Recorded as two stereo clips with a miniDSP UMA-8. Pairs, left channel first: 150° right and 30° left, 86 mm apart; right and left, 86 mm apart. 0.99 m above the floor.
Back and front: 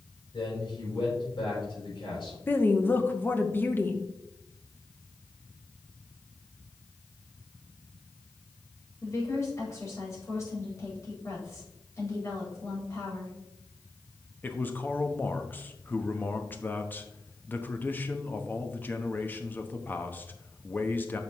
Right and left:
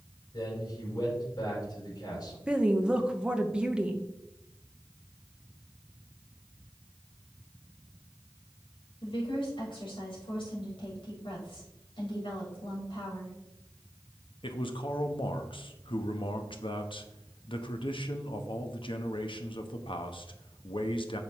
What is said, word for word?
Then he went back to the castle. Billy, look, what a beauty. The vigorous exercise forced him to take deep breaths and developed lung power. It was Karl Marx who remarked that the tradition of all the generations of the past weighs down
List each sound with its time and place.
0.3 s a man speaking: 130° right, 4.5 m
2.5 s a woman speaking: 160° left, 0.9 m
9.0 s a woman speaking: 95° right, 4.5 m
14.4 s a man speaking: 80° right, 1.0 m